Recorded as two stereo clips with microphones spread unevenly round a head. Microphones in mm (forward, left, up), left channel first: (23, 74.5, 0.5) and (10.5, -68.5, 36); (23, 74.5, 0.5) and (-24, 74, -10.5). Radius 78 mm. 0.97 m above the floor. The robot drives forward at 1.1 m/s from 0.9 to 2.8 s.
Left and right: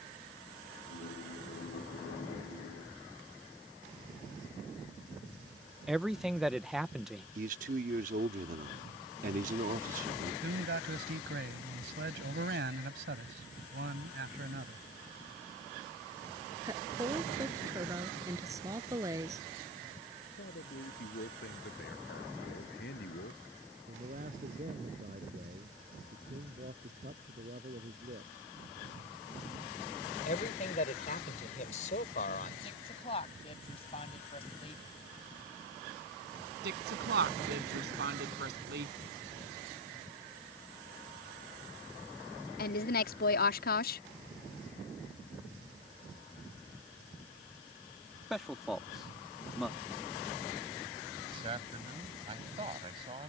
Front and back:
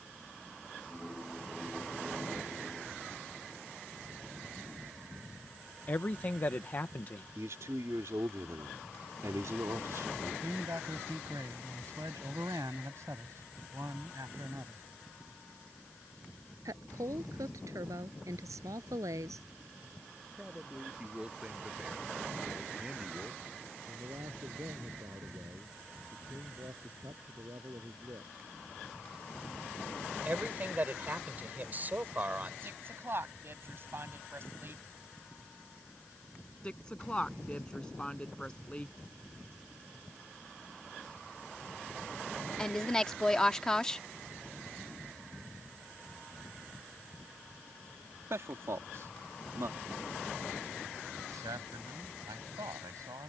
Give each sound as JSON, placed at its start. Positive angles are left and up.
{"t": 5.9, "sound": "a man speaking", "azimuth_deg": 20}
{"t": 7.3, "sound": "a man speaking", "azimuth_deg": -135}
{"t": 10.4, "sound": "a man speaking", "azimuth_deg": -120}
{"t": 16.6, "sound": "a woman speaking", "azimuth_deg": -165}
{"t": 20.4, "sound": "a man speaking", "azimuth_deg": 110}
{"t": 23.9, "sound": "a man speaking", "azimuth_deg": -140}
{"t": 30.2, "sound": "a man speaking", "azimuth_deg": 130}
{"t": 32.6, "sound": "a woman speaking", "azimuth_deg": 145}
{"t": 36.6, "sound": "a woman speaking", "azimuth_deg": -80}
{"t": 42.6, "sound": "a woman speaking", "azimuth_deg": 75}
{"t": 48.3, "sound": "a man speaking", "azimuth_deg": 170}
{"t": 51.3, "sound": "a man speaking", "azimuth_deg": -155}